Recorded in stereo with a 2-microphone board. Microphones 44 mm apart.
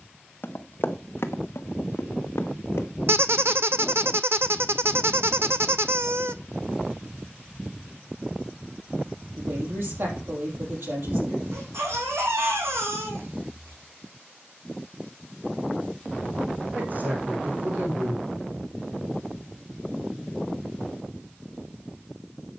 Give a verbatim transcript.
Wave respectfully for the judge's benefit. Exactly, to put them blue.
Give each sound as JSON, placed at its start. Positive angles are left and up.
{"t": 0.4, "sound": "running footsteps", "side_deg": 50, "distance_m": 1.4}
{"t": 3.1, "sound": "a squeak", "side_deg": -70, "distance_m": 0.6}
{"t": 9.4, "sound": "a woman speaking", "side_deg": -65, "distance_m": 4.0}
{"t": 11.5, "sound": "a baby crying", "side_deg": -80, "distance_m": 4.5}
{"t": 16.7, "sound": "a man speaking", "side_deg": -40, "distance_m": 4.5}